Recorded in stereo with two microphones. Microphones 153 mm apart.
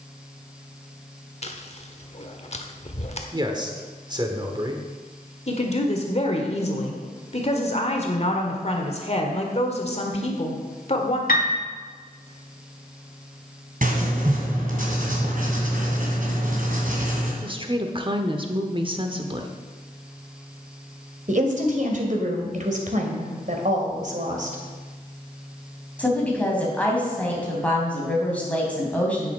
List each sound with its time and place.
1.4 s chewing: 45° left (ahead or behind), 1.0 m
3.3 s a man speaking: 30° right (ahead or behind), 1.4 m
5.5 s a woman speaking: 45° left (ahead or behind), 1.7 m
11.3 s a piano: 70° left (ahead or behind), 3.5 m
13.8 s writing: 65° right (ahead or behind), 2.5 m
17.4 s a woman speaking: 35° right (ahead or behind), 1.0 m
21.3 s a woman speaking: 55° right (ahead or behind), 1.9 m
26.0 s a woman speaking: 10° left (ahead or behind), 3.5 m